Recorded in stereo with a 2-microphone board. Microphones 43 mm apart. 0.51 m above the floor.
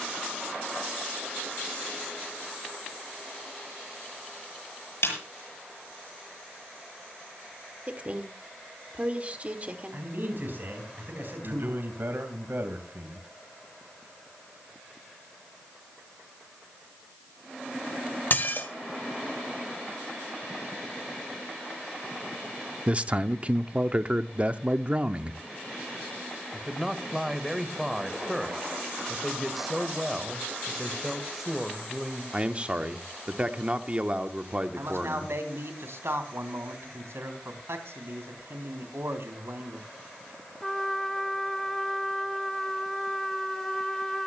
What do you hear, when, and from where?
5.0 s a snare drum: 65° left (ahead or behind), 8.5 m
7.9 s a woman speaking: 35° right (ahead or behind), 1.7 m
9.9 s a man speaking: 50° right (ahead or behind), 4 m
11.4 s a man speaking: 55° right (ahead or behind), 2.5 m
18.3 s dishes clattering: 50° left (ahead or behind), 1.7 m
22.9 s a man speaking: 30° right (ahead or behind), 0.7 m
26.5 s a man speaking: 5° right (ahead or behind), 1.8 m
32.3 s a man speaking: 30° right (ahead or behind), 1.1 m
34.8 s a man speaking: 75° right (ahead or behind), 3.5 m
40.6 s a trumpet: 5° left (ahead or behind), 2 m